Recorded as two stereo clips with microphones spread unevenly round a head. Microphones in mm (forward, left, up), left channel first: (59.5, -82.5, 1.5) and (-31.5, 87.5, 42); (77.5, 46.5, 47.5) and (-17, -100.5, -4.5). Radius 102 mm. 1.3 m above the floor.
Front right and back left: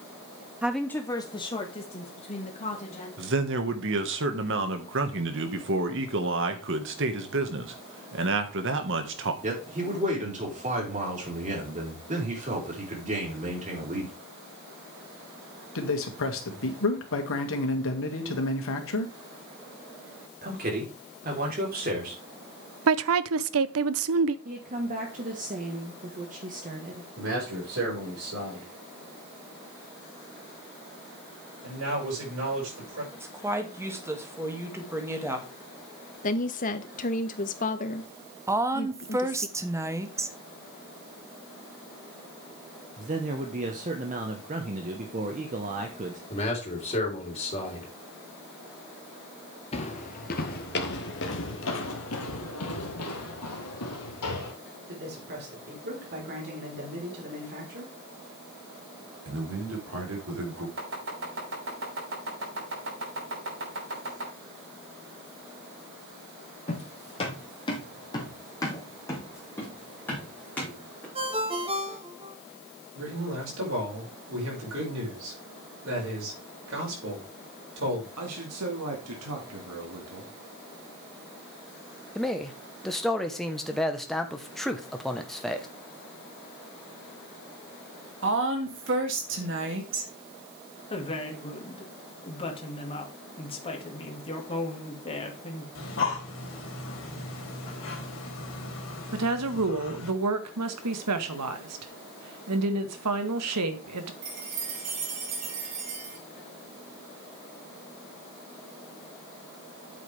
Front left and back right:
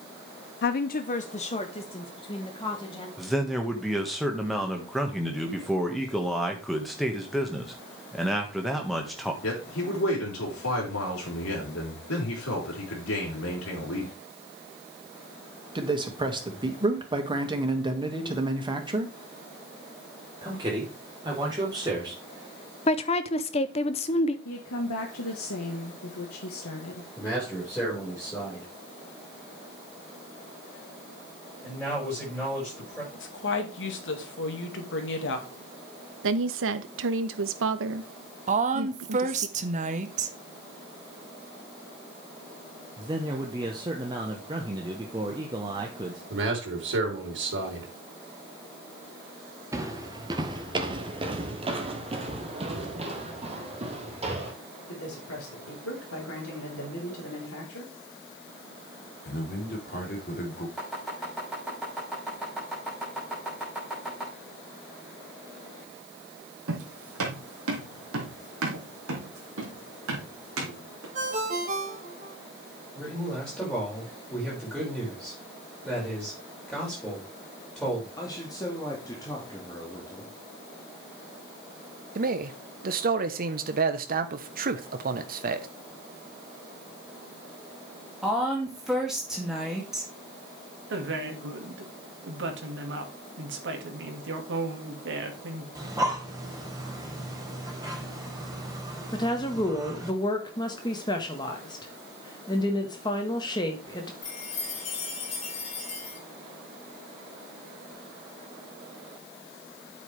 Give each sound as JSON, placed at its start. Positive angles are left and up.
{"t": 0.6, "sound": "a woman speaking", "azimuth_deg": 30, "distance_m": 0.6}
{"t": 3.2, "sound": "a man speaking", "azimuth_deg": 150, "distance_m": 1.6}
{"t": 9.4, "sound": "a man speaking", "azimuth_deg": 65, "distance_m": 4.5}
{"t": 15.8, "sound": "a man speaking", "azimuth_deg": -60, "distance_m": 2.5}
{"t": 20.4, "sound": "a man speaking", "azimuth_deg": 165, "distance_m": 3.5}
{"t": 22.9, "sound": "a woman speaking", "azimuth_deg": 125, "distance_m": 0.7}
{"t": 24.4, "sound": "a woman speaking", "azimuth_deg": 65, "distance_m": 1.5}
{"t": 27.2, "sound": "a man speaking", "azimuth_deg": 135, "distance_m": 5.0}
{"t": 31.6, "sound": "a man speaking", "azimuth_deg": 145, "distance_m": 6.5}
{"t": 33.1, "sound": "a woman speaking", "azimuth_deg": 40, "distance_m": 2.0}
{"t": 36.2, "sound": "a woman speaking", "azimuth_deg": -115, "distance_m": 1.0}
{"t": 38.5, "sound": "a woman speaking", "azimuth_deg": -160, "distance_m": 1.1}
{"t": 43.0, "sound": "a man speaking", "azimuth_deg": 175, "distance_m": 1.2}
{"t": 46.3, "sound": "a man speaking", "azimuth_deg": -120, "distance_m": 3.5}
{"t": 49.7, "sound": "footsteps", "azimuth_deg": -30, "distance_m": 1.3}
{"t": 54.9, "sound": "a man speaking", "azimuth_deg": 80, "distance_m": 4.0}
{"t": 59.2, "sound": "a man speaking", "azimuth_deg": 105, "distance_m": 3.5}
{"t": 60.8, "sound": "chopping", "azimuth_deg": 150, "distance_m": 6.0}
{"t": 66.7, "sound": "footsteps", "azimuth_deg": -125, "distance_m": 2.5}
{"t": 71.2, "sound": "a ringtone", "azimuth_deg": 180, "distance_m": 1.9}
{"t": 73.0, "sound": "a man speaking", "azimuth_deg": 145, "distance_m": 6.0}
{"t": 78.2, "sound": "a man speaking", "azimuth_deg": 130, "distance_m": 2.0}
{"t": 82.2, "sound": "a man speaking", "azimuth_deg": -145, "distance_m": 1.0}
{"t": 88.2, "sound": "a woman speaking", "azimuth_deg": 150, "distance_m": 2.5}
{"t": 90.9, "sound": "a woman speaking", "azimuth_deg": -125, "distance_m": 2.0}
{"t": 95.8, "sound": "breathing", "azimuth_deg": -55, "distance_m": 3.0}
{"t": 99.1, "sound": "a woman speaking", "azimuth_deg": 130, "distance_m": 1.6}
{"t": 104.2, "sound": "a chime", "azimuth_deg": 115, "distance_m": 2.5}